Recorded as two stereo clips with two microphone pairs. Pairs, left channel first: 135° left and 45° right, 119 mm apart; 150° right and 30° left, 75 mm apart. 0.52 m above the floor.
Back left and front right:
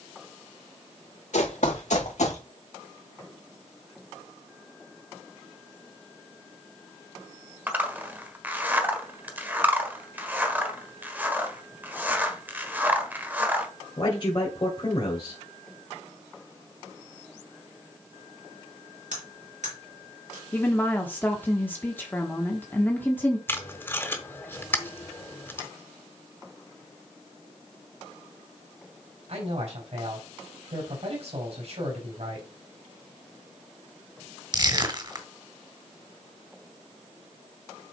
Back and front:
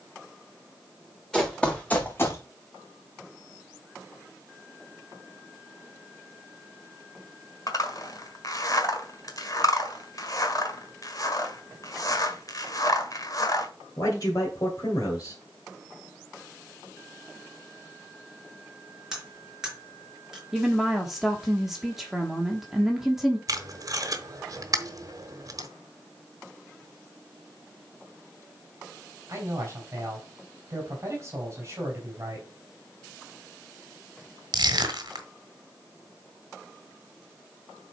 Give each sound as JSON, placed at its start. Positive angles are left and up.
{"t": 1.3, "sound": "running footsteps", "azimuth_deg": 125, "distance_m": 2.5}
{"t": 7.7, "sound": "a zipper", "azimuth_deg": -115, "distance_m": 1.5}
{"t": 14.0, "sound": "a man speaking", "azimuth_deg": -175, "distance_m": 2.0}
{"t": 19.1, "sound": "cutlery clinking", "azimuth_deg": -55, "distance_m": 4.0}
{"t": 20.5, "sound": "a woman speaking", "azimuth_deg": 105, "distance_m": 1.2}
{"t": 23.5, "sound": "tape being pulled", "azimuth_deg": 70, "distance_m": 1.1}
{"t": 29.3, "sound": "a man speaking", "azimuth_deg": -20, "distance_m": 3.5}
{"t": 34.5, "sound": "crushing", "azimuth_deg": 10, "distance_m": 1.6}